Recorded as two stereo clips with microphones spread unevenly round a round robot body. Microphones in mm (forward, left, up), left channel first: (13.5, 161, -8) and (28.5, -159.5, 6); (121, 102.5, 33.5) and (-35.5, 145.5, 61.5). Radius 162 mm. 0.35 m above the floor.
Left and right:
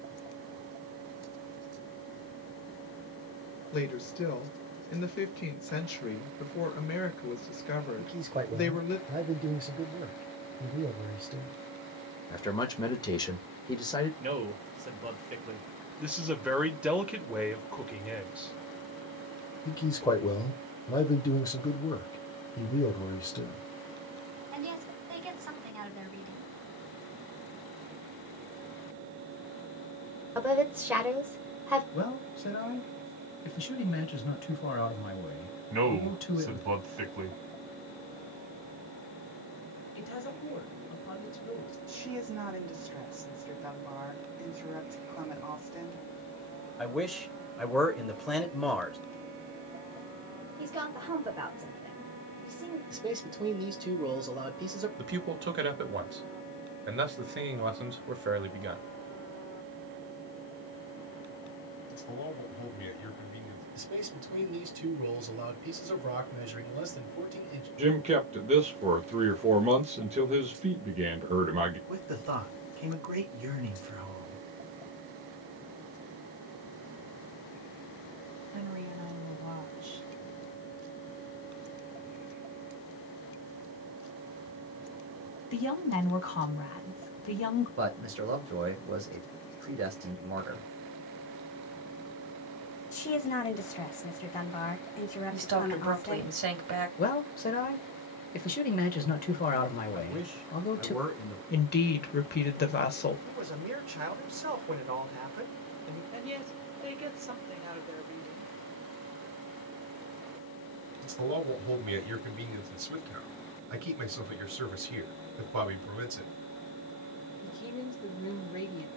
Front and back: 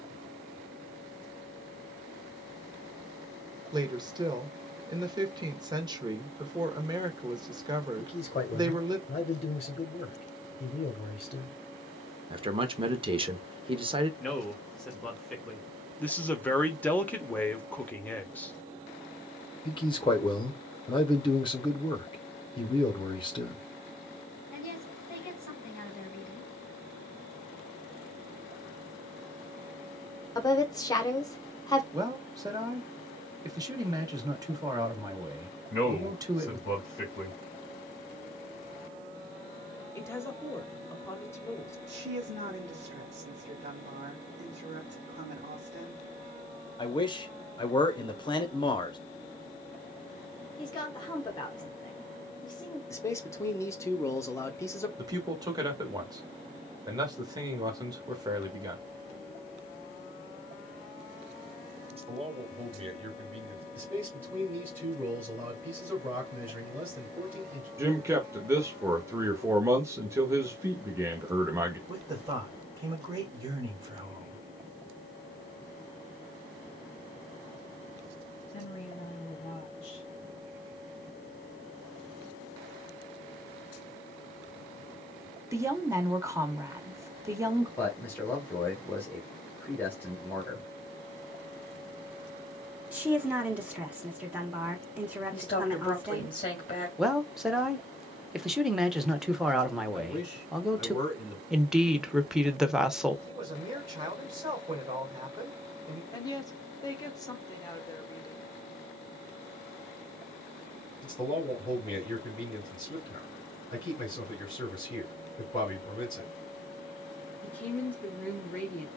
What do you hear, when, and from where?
3.7 s a woman speaking: 100° left, 1.0 m
8.0 s a man speaking: 25° right, 1.1 m
12.3 s a man speaking: 140° left, 0.9 m
14.2 s a man speaking: 60° right, 0.8 m
16.0 s a man speaking: straight ahead, 0.8 m
19.6 s a man speaking: 20° left, 1.0 m
24.5 s a woman speaking: 85° right, 2 m
30.4 s a woman speaking: 5° right, 1.3 m
31.9 s a man speaking: 95° left, 1.5 m
35.7 s a man speaking: 75° right, 1.9 m
40.0 s a woman speaking: 50° left, 1.6 m
41.9 s a woman speaking: 160° right, 1.1 m
46.8 s a man speaking: 5° left, 1.1 m
50.6 s a woman speaking: 15° right, 1.2 m
52.9 s a man speaking: 20° right, 0.9 m
55.0 s a man speaking: 125° right, 1.0 m
61.9 s a man speaking: 110° left, 1.8 m
63.8 s a man speaking: 110° right, 2 m
67.8 s a man speaking: 125° right, 0.9 m
71.9 s a man speaking: 120° right, 1.9 m
78.5 s a woman speaking: 60° right, 1.8 m
85.5 s a woman speaking: 85° left, 1.5 m
87.8 s a man speaking: 75° right, 1.0 m
92.9 s a woman speaking: 70° left, 1.2 m
95.3 s a woman speaking: 70° right, 1.9 m
97.0 s a man speaking: 60° left, 1.0 m
99.9 s a man speaking: 5° left, 1.7 m
101.5 s a woman speaking: 65° left, 0.9 m
103.2 s a man speaking: 120° right, 1.9 m
106.1 s a woman speaking: 25° right, 1.0 m
111.0 s a man speaking: 65° right, 2.5 m
117.4 s a woman speaking: 35° left, 1.0 m